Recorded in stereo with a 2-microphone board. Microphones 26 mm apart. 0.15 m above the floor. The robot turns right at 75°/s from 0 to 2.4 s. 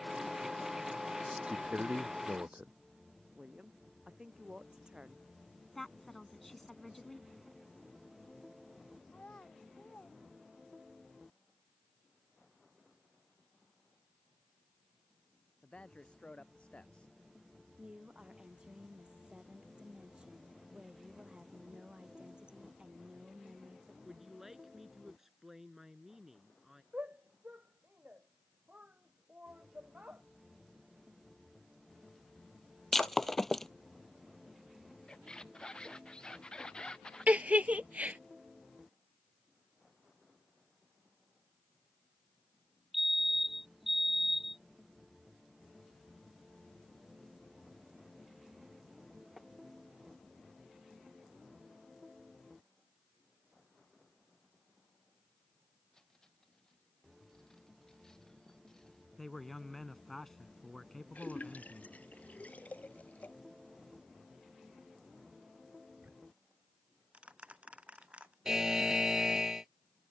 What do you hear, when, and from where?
1.3 s a man speaking: 160° right; by 2.7 s 75° right
3.4 s a woman speaking: 30° right (ahead or behind)
5.8 s a woman speaking: 10° left (ahead or behind)
9.1 s a child speaking: 65° left (ahead or behind)
15.6 s a man speaking: 50° left (ahead or behind)
17.8 s a woman speaking: 35° right (ahead or behind)
24.0 s a man speaking: 15° right (ahead or behind)
26.9 s a shout: 70° right (ahead or behind)
32.9 s breaking glass: 15° left (ahead or behind)
35.1 s a squeak: 30° left (ahead or behind)
37.3 s a giggle: 70° right (ahead or behind)
42.9 s a fire alarm: 15° right (ahead or behind)
49.4 s tapping: centre (ahead or behind)
55.9 s cutlery clinking: 20° left (ahead or behind)
59.2 s a man speaking: 15° left (ahead or behind)
61.1 s a splash: 85° left
66.0 s ticking: 50° right (ahead or behind)
68.5 s a buzzer: 20° right (ahead or behind)